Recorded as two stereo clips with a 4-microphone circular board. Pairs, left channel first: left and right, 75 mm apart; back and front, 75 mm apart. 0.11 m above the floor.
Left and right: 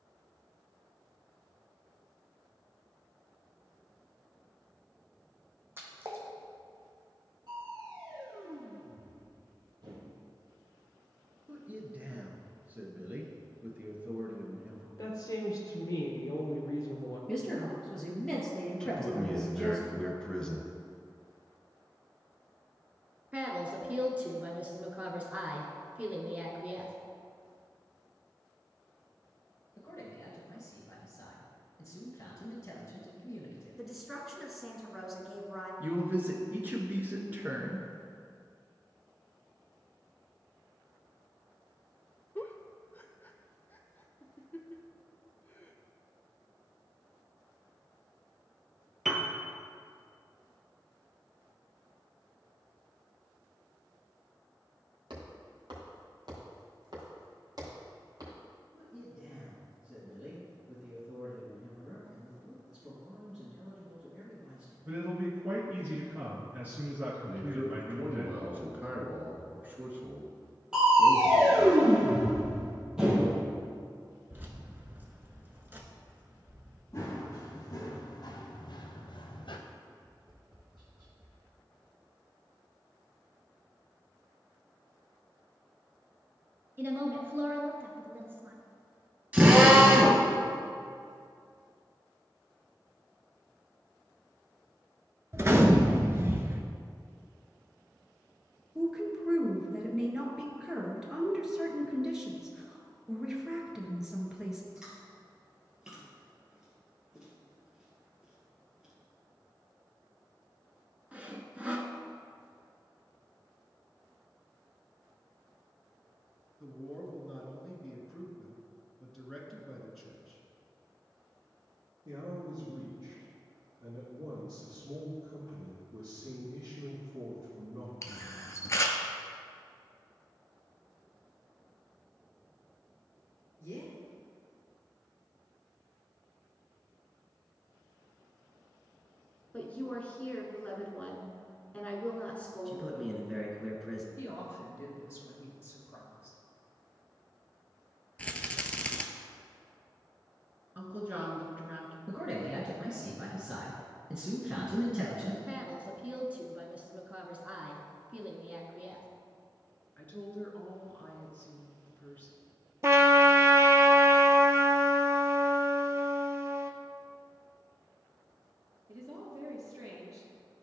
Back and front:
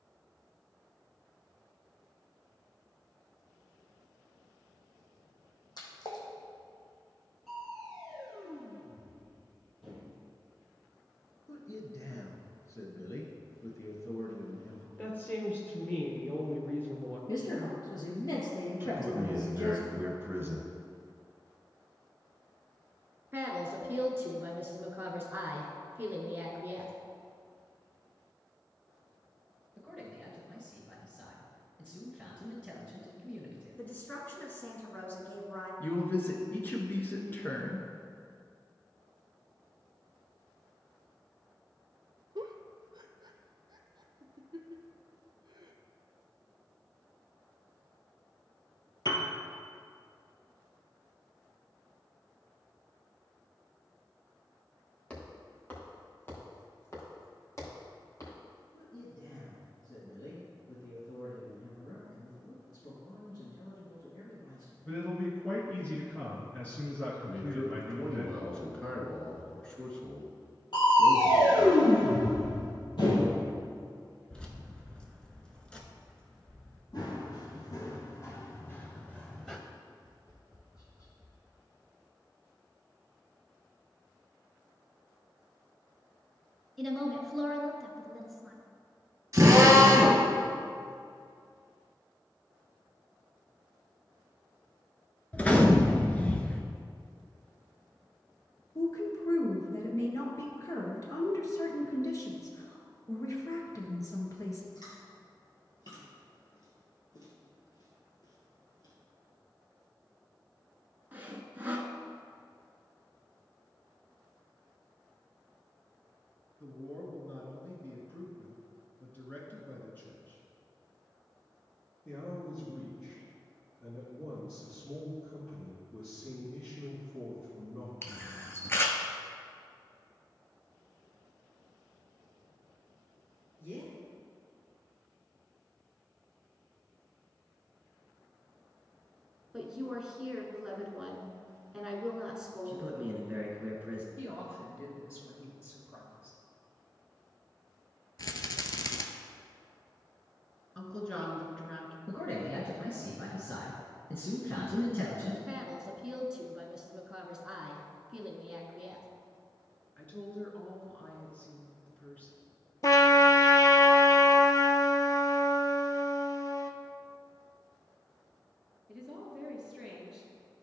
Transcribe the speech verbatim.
Put it down, said Billy, with the authority of an emperor. That seems to me the only reasonable... Mister Holmes was immensely impressed by this suggestion. Put me in a very queer prison. Traddles, appealed to by Missus Micawber's eye, feelingly acquiesced. Accordingly, I took my seat by his side, and soon found him intelligent and communicative. The destruction of Santa Rosa gave rise... You will visit each of these in turn. It down, said Billy, with the authority of an emperor, and with looks for arms intelligible to every bystander. But it'll be quite easy to come as soon as I've completed my new twenty bit. miles from Tyrol or Switzerland. In a moment, Flora looked up with a little smile. Who can prove that it may not be curved under certain conditions, or refracted in some places? The war will not only be approved with, but directed by the Church. The hour was reached, and at once a small company was seen issuing forth from Knockmere. Yeah. But you are here, beloved one, and I will not scold. She put me in a very queer prison. He often did this when he was surprised. Uncle John looked around. Accordingly, I took my seat by his side, and soon found him intelligent. Traddles, appealed to by Missus Micawber's eye, feelingly acquiesced. I told her all I had seen of the person. It is all very strange.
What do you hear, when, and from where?
5.8 s a splash: 150° right, 1.7 m
7.5 s crushing: 90° right, 1.9 m
11.5 s a man speaking: 150° right, 1.4 m
15.0 s a woman speaking: 120° left, 1.7 m
17.3 s a woman speaking: 170° left, 2 m
18.8 s a man speaking: 20° left, 1.4 m
23.3 s a woman speaking: 35° right, 1.2 m
29.8 s a man speaking: 105° left, 1.8 m
33.8 s a woman speaking: 175° right, 1.3 m
35.8 s a man speaking: 140° right, 1.2 m
42.4 s a giggle: 20° left, 0.6 m
49.0 s a piano: straight behind, 1.1 m
55.1 s footsteps: 105° right, 2.5 m; by 58.4 s 135° right, 3.5 m
58.7 s a man speaking: straight behind, 2.5 m
64.8 s a man speaking: 130° right, 1.7 m
67.2 s a man speaking: 120° right, 1.5 m
70.7 s crushing: 170° right, 2 m
74.3 s keys jangling: 120° right, 1.0 m
76.9 s running footsteps: 145° left, 2 m; by 79.6 s 95° left, 1.3 m
80.0 s tapping: 80° right, 2 m
86.8 s a woman speaking: 90° right, 1.3 m
89.3 s a drill: 30° right, 1.8 m
95.3 s a gunshot: 120° right, 0.7 m
98.8 s a woman speaking: 170° right, 1.4 m
104.8 s chewing: 170° right, 2 m
111.1 s sawing: 40° right, 0.6 m
116.6 s a man speaking: 175° left, 1.5 m
122.0 s a man speaking: 105° right, 2.5 m
128.0 s a camera shutter: 130° left, 0.8 m
133.6 s a man speaking: 135° left, 2.5 m
139.5 s a woman speaking: 65° left, 1.1 m
142.7 s a man speaking: 5° right, 1.4 m
144.2 s a woman speaking: 135° left, 2 m
148.2 s a rattle: 160° left, 0.6 m
150.8 s a woman speaking: 115° right, 1.5 m
152.1 s a man speaking: 155° right, 1.5 m
155.5 s a woman speaking: 60° right, 1.1 m
160.0 s a woman speaking: 135° left, 1.5 m
162.8 s a trumpet: 140° right, 0.5 m
168.9 s a woman speaking: 80° right, 2.0 m